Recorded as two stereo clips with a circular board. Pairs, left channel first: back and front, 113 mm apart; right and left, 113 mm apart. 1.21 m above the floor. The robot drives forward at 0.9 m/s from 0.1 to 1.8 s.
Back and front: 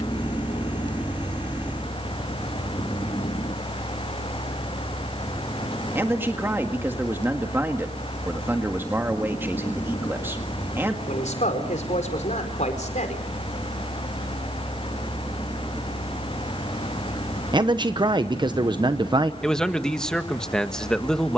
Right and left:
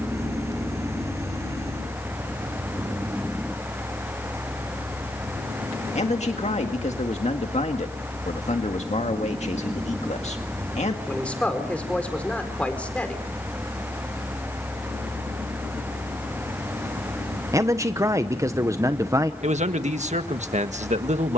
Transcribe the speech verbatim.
And then she cried because there was none to find him, for the thunder was far away chasing the eclipse. And when he spoke, his voice was not quite steady. And then she cried because there was none to find. It was under these circumstances that little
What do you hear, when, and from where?
6.0 s a man speaking: 70° right, 1.7 m
11.1 s a man speaking: 170° right, 4.5 m
17.5 s a man speaking: 35° left, 0.9 m
19.4 s a man speaking: 95° left, 1.5 m